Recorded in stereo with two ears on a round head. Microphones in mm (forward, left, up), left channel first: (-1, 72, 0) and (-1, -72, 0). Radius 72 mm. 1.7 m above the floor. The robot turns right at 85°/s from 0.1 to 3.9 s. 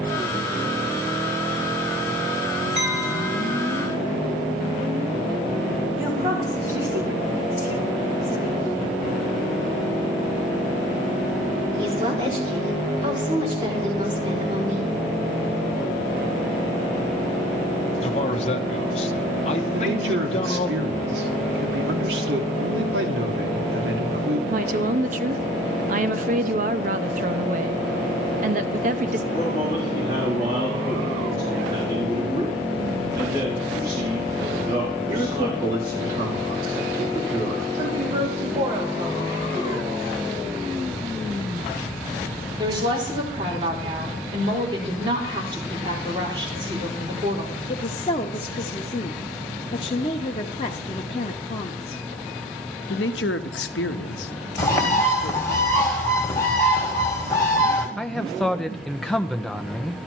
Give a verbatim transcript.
Sua esquina, ao som espera do nosso nome. As far as that goes, I nature of experience can be understood only by noting that it includes. Why, to own the truth, I am afraid you are rather thrown away, and that with every dis- For a moment, he had a wild feeling of having a group, but then you see the you record bullets in terminals that people do it. Took me first to four hours. There's less of a crowd about now, and Mulligan did not have to put back a rush to see open the portal. It was so this Christmas Eve, but she made her request in apparent promise. The nature of experience. I have thought it incumbent on me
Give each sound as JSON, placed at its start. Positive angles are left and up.
{"t": 2.8, "sound": "a clink", "azimuth_deg": -120, "distance_m": 8.5}
{"t": 6.0, "sound": "a woman speaking", "side_deg": -15, "distance_m": 4.5}
{"t": 11.8, "sound": "a woman speaking", "side_deg": -25, "distance_m": 4.5}
{"t": 18.0, "sound": "a man speaking", "side_deg": 40, "distance_m": 1.0}
{"t": 19.7, "sound": "a man speaking", "side_deg": -75, "distance_m": 1.7}
{"t": 24.5, "sound": "a woman speaking", "side_deg": -50, "distance_m": 0.6}
{"t": 29.3, "sound": "a man speaking", "side_deg": -30, "distance_m": 4.0}
{"t": 35.1, "sound": "a man speaking", "side_deg": -20, "distance_m": 4.0}
{"t": 37.7, "sound": "a woman speaking", "side_deg": -30, "distance_m": 3.0}
{"t": 42.6, "sound": "a woman speaking", "side_deg": -30, "distance_m": 4.5}
{"t": 47.7, "sound": "a woman speaking", "side_deg": 35, "distance_m": 0.8}
{"t": 52.9, "sound": "a man speaking", "side_deg": 80, "distance_m": 0.8}
{"t": 54.6, "sound": "a bird", "side_deg": 20, "distance_m": 2.0}
{"t": 58.0, "sound": "a man speaking", "side_deg": 5, "distance_m": 0.8}